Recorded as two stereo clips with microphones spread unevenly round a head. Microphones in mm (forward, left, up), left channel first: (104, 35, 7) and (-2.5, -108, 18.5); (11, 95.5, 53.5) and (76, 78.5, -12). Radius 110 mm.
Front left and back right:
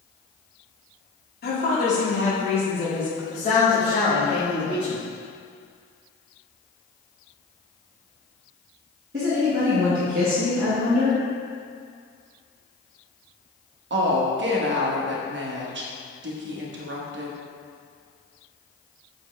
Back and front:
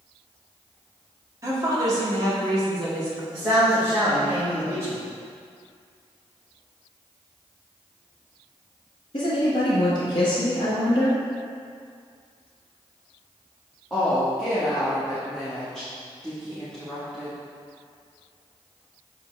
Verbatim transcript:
Her father seemed to have reasons of his... The sounds of shouting came from the kitchen. Isn't anybody going to kiss me, I wonder? Oh, get out of it, Madge, Dickie interrupted.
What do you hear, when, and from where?
1.4 s a woman speaking: 20° left, 2 m; by 3.2 s 10° right, 4 m
3.3 s a man speaking: straight ahead, 1.9 m
9.1 s a woman speaking: straight behind, 1.3 m
13.9 s a woman speaking: 105° right, 1.1 m